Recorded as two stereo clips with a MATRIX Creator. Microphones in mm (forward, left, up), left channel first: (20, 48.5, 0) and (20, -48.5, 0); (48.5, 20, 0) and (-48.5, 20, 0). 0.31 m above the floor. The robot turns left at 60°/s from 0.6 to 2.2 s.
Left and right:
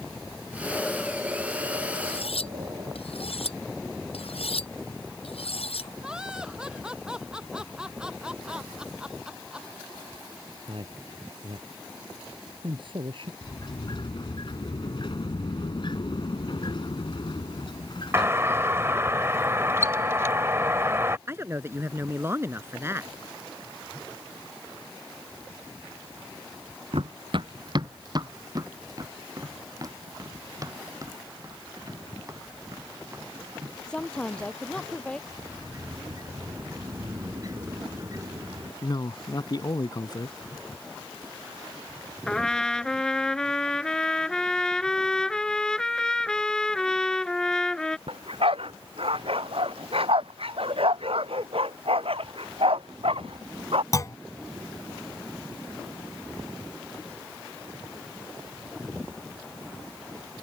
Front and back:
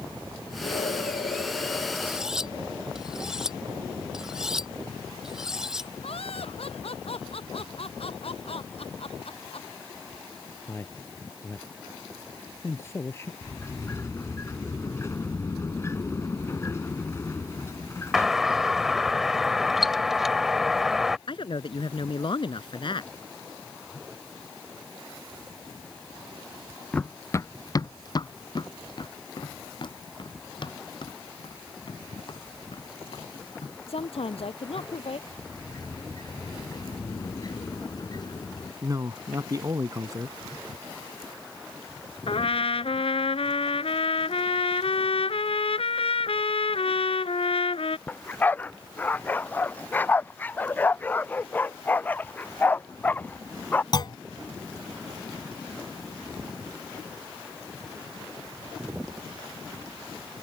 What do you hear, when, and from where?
0.6 s an explosion: 20° left; by 3.0 s 70° right
1.9 s cutlery clinking: 110° left; by 5.9 s 95° left
6.0 s laughter: 10° right
10.7 s a man speaking: 60° right
13.4 s a sliding door: 60° left
18.1 s a doorbell: 95° right
21.3 s a man speaking: 25° right
26.9 s running footsteps: 75° right; by 34.9 s 30° right
33.9 s a woman speaking: 10° left
35.3 s a sliding door: 40° right
38.8 s a man speaking: 130° left
42.3 s a trumpet: 5° left
48.1 s a dog barking: 70° right
53.9 s a clunk: 40° left